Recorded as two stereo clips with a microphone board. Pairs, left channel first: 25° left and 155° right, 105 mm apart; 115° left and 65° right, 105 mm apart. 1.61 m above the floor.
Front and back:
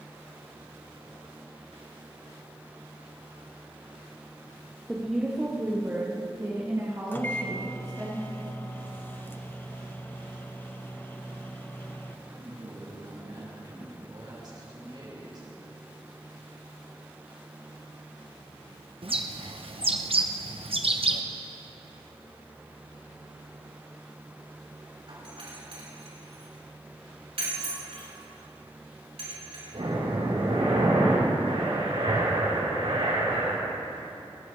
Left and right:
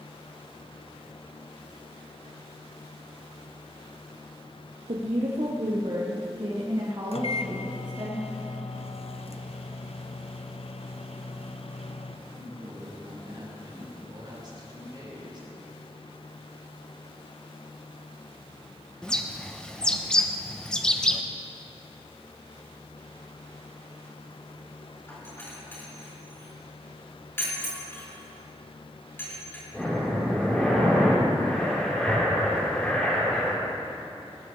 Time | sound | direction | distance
4.9 | a woman speaking | 65° right | 1.1 m
7.1 | a microwave | 95° left | 0.7 m
12.3 | a woman speaking | 110° right | 5.5 m
19.0 | a bird | 165° right | 1.0 m
25.1 | a doorbell | straight behind | 5 m
29.7 | breathing | 170° right | 4.5 m